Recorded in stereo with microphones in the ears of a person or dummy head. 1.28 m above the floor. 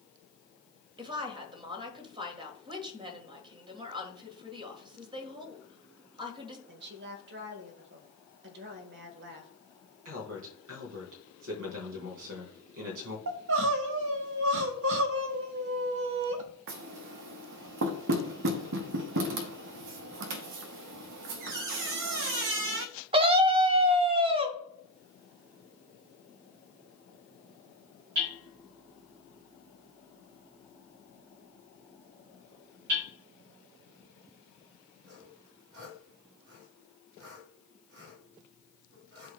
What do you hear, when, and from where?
1.0 s a woman speaking: 25° right (ahead or behind), 1.4 m
6.7 s a woman speaking: 55° right (ahead or behind), 1.5 m
10.1 s a man speaking: 75° right (ahead or behind), 3 m
13.3 s crying: 65° right (ahead or behind), 0.8 m
16.7 s knocking: 65° right (ahead or behind), 0.7 m
23.1 s a scream: 20° right (ahead or behind), 0.5 m
28.1 s hammering: 75° right (ahead or behind), 3 m
35.0 s sawing: 65° right (ahead or behind), 3.5 m